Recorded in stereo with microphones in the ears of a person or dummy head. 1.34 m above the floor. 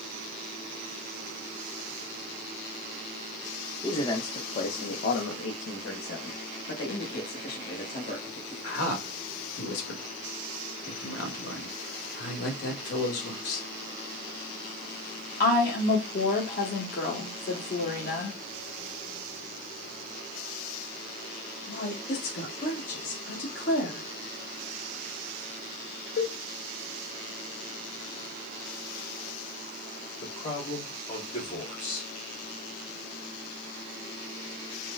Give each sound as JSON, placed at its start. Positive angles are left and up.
{"t": 3.8, "sound": "a man speaking", "side_deg": 15, "distance_m": 0.8}
{"t": 8.6, "sound": "a man speaking", "side_deg": 85, "distance_m": 1.4}
{"t": 15.4, "sound": "a woman speaking", "side_deg": 60, "distance_m": 1.3}
{"t": 21.7, "sound": "a woman speaking", "side_deg": 75, "distance_m": 1.3}
{"t": 26.2, "sound": "a cowbell", "side_deg": 55, "distance_m": 2.0}
{"t": 30.2, "sound": "a man speaking", "side_deg": 50, "distance_m": 2.0}